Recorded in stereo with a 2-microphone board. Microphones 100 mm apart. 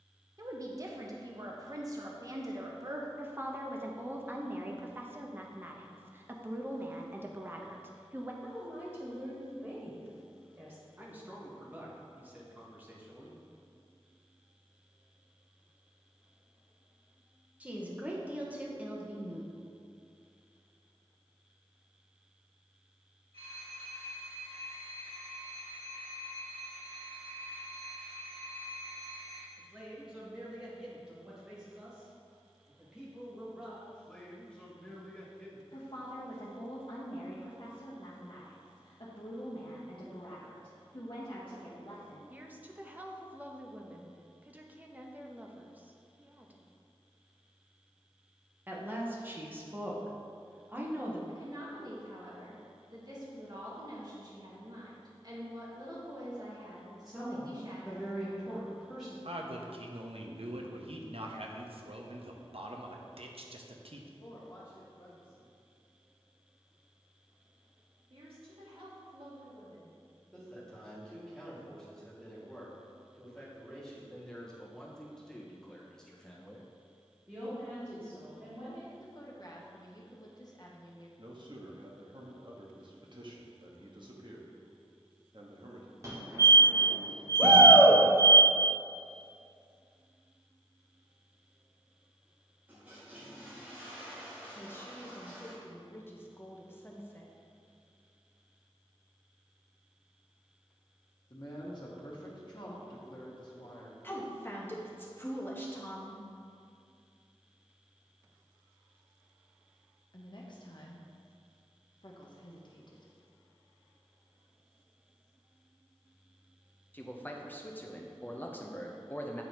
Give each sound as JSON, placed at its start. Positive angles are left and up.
{"t": 0.4, "sound": "a woman speaking", "side_deg": -35, "distance_m": 0.5}
{"t": 3.2, "sound": "a woman speaking", "side_deg": -20, "distance_m": 0.7}
{"t": 8.4, "sound": "a woman speaking", "side_deg": -20, "distance_m": 1.2}
{"t": 11.0, "sound": "a man speaking", "side_deg": -20, "distance_m": 1.1}
{"t": 17.6, "sound": "a woman speaking", "side_deg": -15, "distance_m": 0.8}
{"t": 23.3, "sound": "a phone ringing", "side_deg": -80, "distance_m": 1.0}
{"t": 29.6, "sound": "a man speaking", "side_deg": -10, "distance_m": 1.8}
{"t": 33.9, "sound": "a man speaking", "side_deg": 10, "distance_m": 1.4}
{"t": 35.7, "sound": "a woman speaking", "side_deg": 55, "distance_m": 1.1}
{"t": 42.3, "sound": "a woman speaking", "side_deg": -15, "distance_m": 0.6}
{"t": 48.7, "sound": "a woman speaking", "side_deg": -20, "distance_m": 0.8}
{"t": 51.3, "sound": "a woman speaking", "side_deg": -45, "distance_m": 1.3}
{"t": 57.0, "sound": "a woman speaking", "side_deg": -5, "distance_m": 1.2}
{"t": 59.2, "sound": "a man speaking", "side_deg": -75, "distance_m": 0.7}
{"t": 64.2, "sound": "a man speaking", "side_deg": 45, "distance_m": 1.3}
{"t": 68.1, "sound": "a woman speaking", "side_deg": -75, "distance_m": 1.9}
{"t": 70.3, "sound": "a man speaking", "side_deg": 5, "distance_m": 1.9}
{"t": 74.1, "sound": "a man speaking", "side_deg": 5, "distance_m": 0.9}
{"t": 77.3, "sound": "a woman speaking", "side_deg": -25, "distance_m": 1.8}
{"t": 78.9, "sound": "a woman speaking", "side_deg": 40, "distance_m": 0.9}
{"t": 81.2, "sound": "a man speaking", "side_deg": -55, "distance_m": 1.0}
{"t": 86.0, "sound": "a fire alarm", "side_deg": -30, "distance_m": 1.9}
{"t": 87.4, "sound": "a shout", "side_deg": -20, "distance_m": 0.9}
{"t": 92.7, "sound": "a toilet flushing", "side_deg": -15, "distance_m": 1.7}
{"t": 94.5, "sound": "a woman speaking", "side_deg": 25, "distance_m": 0.8}
{"t": 101.3, "sound": "a man speaking", "side_deg": 50, "distance_m": 1.1}
{"t": 104.0, "sound": "a woman speaking", "side_deg": 20, "distance_m": 1.0}
{"t": 110.1, "sound": "a woman speaking", "side_deg": 55, "distance_m": 0.6}
{"t": 116.9, "sound": "a man speaking", "side_deg": 20, "distance_m": 0.6}